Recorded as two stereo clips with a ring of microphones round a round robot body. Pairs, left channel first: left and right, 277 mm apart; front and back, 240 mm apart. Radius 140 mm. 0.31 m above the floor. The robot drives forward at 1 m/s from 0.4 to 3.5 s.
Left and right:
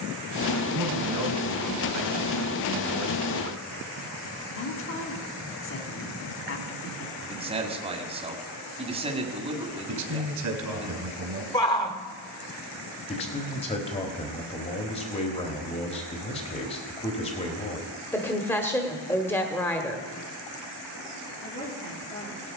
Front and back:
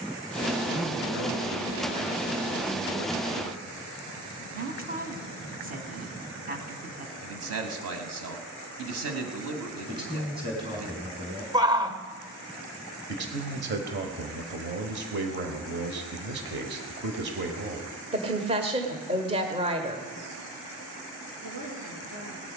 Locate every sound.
0.7 s a man speaking: 95° right, 4 m; by 3.7 s 130° right, 5 m
4.5 s a woman speaking: 130° left, 2.5 m
7.2 s a man speaking: 160° right, 1.8 m
9.9 s a man speaking: 105° right, 3 m
11.5 s a shout: 140° left, 1.1 m
13.1 s a man speaking: 150° left, 1.3 m
18.1 s a woman speaking: 160° left, 1.2 m
21.4 s a woman speaking: 150° left, 7 m